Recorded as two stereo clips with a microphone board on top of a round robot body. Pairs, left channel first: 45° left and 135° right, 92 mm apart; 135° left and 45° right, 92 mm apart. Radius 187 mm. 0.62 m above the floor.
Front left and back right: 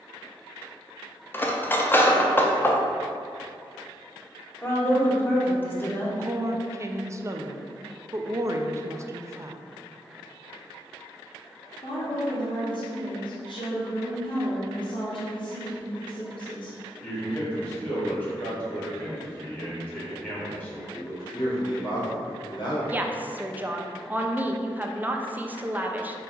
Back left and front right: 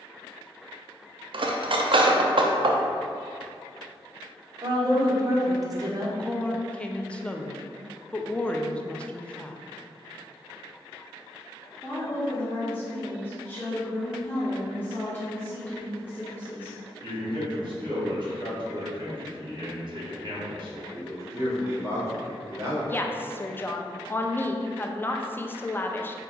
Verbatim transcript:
Although the perfect is developed. Cor came in slowly, but Rory was most entrapped. Far over the landscapes showed a growing pattern in the solitary scene beneath cypresses. You can picture still that you have to let it come to me and take a hammer, so you look fearfully bothered. Without it. Yes, Sir John. On me you have not ceased to lavish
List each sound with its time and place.
1.3 s cutlery clinking: 20° right, 0.5 m
4.6 s a woman speaking: 15° right, 1.3 m
6.2 s a woman speaking: 155° right, 0.6 m
11.8 s a woman speaking: 60° left, 1.1 m
17.0 s a man speaking: 25° right, 1.9 m
20.9 s a man speaking: 15° left, 1.6 m
22.9 s a woman speaking: 175° left, 0.6 m